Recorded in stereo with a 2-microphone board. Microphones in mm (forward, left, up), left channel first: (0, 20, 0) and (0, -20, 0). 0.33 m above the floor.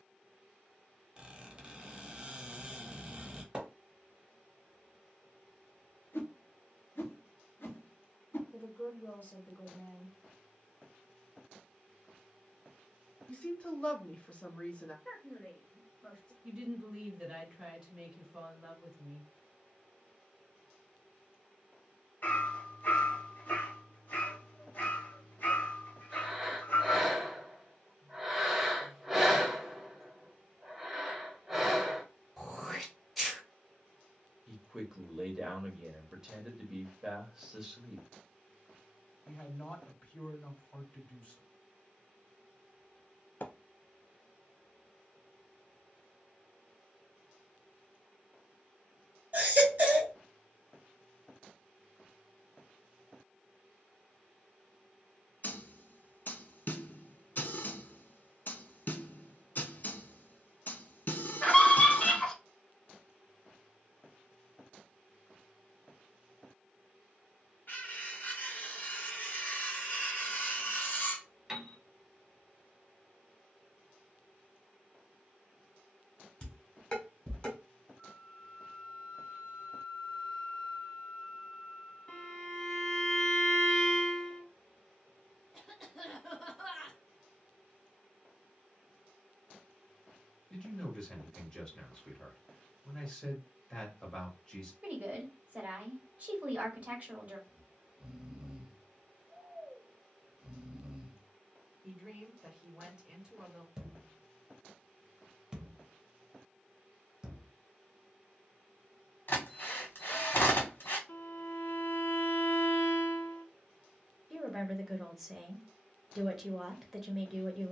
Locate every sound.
1.2 s a squeak: 30° right (ahead or behind), 0.8 m
3.5 s a splash: 25° right (ahead or behind), 1.2 m
6.1 s a whoosh: 70° left (ahead or behind), 1.1 m
8.5 s a woman speaking: 50° left (ahead or behind), 1.8 m
13.3 s a woman speaking: 30° left (ahead or behind), 0.9 m
15.1 s a woman speaking: 20° left (ahead or behind), 1.2 m
16.4 s a woman speaking: 25° right (ahead or behind), 1.4 m
22.2 s hammering: 45° left (ahead or behind), 1.2 m
26.1 s breathing: 5° right (ahead or behind), 0.8 m
32.4 s throat clearing: centre (ahead or behind), 1.8 m
34.5 s a man speaking: 15° right (ahead or behind), 1.0 m
39.2 s a man speaking: 45° left (ahead or behind), 2.0 m
43.4 s a splash: 55° left (ahead or behind), 0.6 m
49.3 s a baby crying: 40° right (ahead or behind), 1.3 m
55.4 s a snare drum: 50° left (ahead or behind), 0.5 m
61.4 s a scream: 20° left (ahead or behind), 1.0 m
67.7 s cutlery clinking: 55° left (ahead or behind), 1.1 m
71.5 s a piano: 15° right (ahead or behind), 1.0 m
76.4 s dishes clattering: 25° left (ahead or behind), 1.3 m
78.0 s a flute: 55° right (ahead or behind), 0.8 m
82.1 s a violin: 20° left (ahead or behind), 1.3 m
85.5 s a cough: centre (ahead or behind), 0.9 m
90.5 s a man speaking: 20° left (ahead or behind), 1.2 m
94.8 s a woman speaking: 35° right (ahead or behind), 1.3 m
97.5 s snoring: 25° right (ahead or behind), 0.5 m
101.8 s a woman speaking: 20° right (ahead or behind), 1.0 m
103.8 s a thud: 15° right (ahead or behind), 0.5 m
109.3 s a drill: 60° left (ahead or behind), 1.1 m
111.1 s a violin: 80° left, 0.6 m
114.3 s a woman speaking: 5° right (ahead or behind), 0.8 m